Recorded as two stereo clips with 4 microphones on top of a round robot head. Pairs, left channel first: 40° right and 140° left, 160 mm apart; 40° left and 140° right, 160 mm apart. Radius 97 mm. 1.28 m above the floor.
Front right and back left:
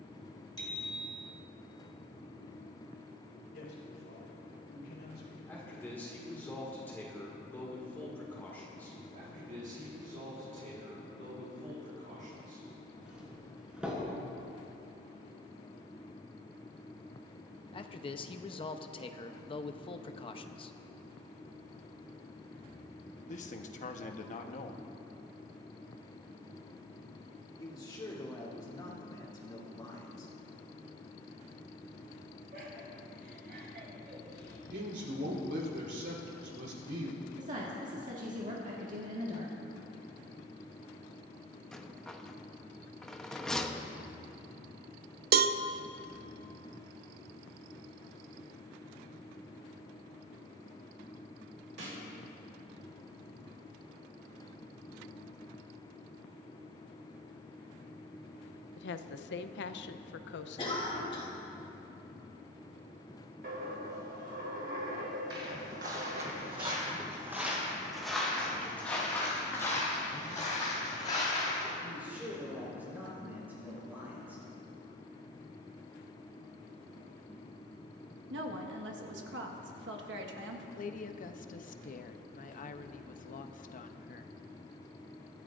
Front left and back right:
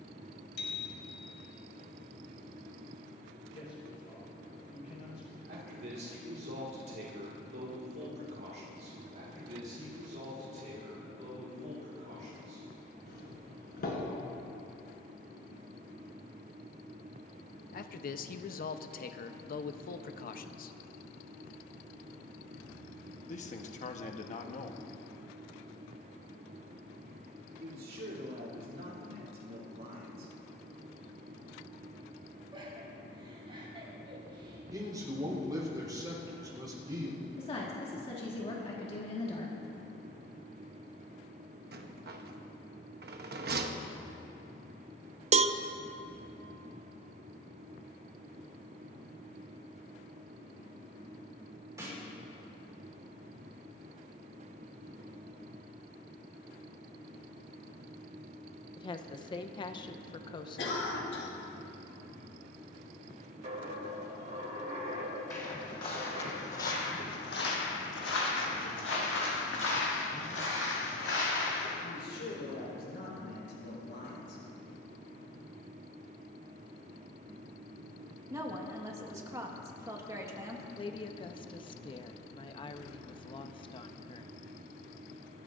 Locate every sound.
0.6 s a bicycle bell: 25° left, 2.5 m
3.5 s a man speaking: 10° right, 4.5 m
5.5 s a man speaking: 120° right, 2 m
9.1 s a man speaking: 175° left, 4 m
13.1 s a doorbell: 55° left, 3 m
17.7 s a man speaking: 15° left, 0.8 m
23.3 s a man speaking: straight ahead, 1.1 m
27.6 s a man speaking: 105° right, 3 m
32.5 s laughter: 160° left, 5.5 m
34.7 s a man speaking: 155° left, 4 m
37.4 s a woman speaking: 95° left, 1.7 m
41.7 s a rattle: 125° right, 0.9 m
45.3 s a cowbell: 170° left, 0.5 m
51.8 s a snare drum: 150° left, 3.5 m
58.8 s a woman speaking: 25° right, 0.7 m
60.6 s a cough: 20° left, 1.9 m
63.4 s a dropped coin: 170° left, 2 m
65.3 s footsteps: 110° left, 2.5 m; by 71.7 s 20° left, 6 m
71.8 s a man speaking: 60° left, 4.5 m
78.3 s a woman speaking: 150° left, 1.6 m
80.8 s a woman speaking: 15° right, 0.7 m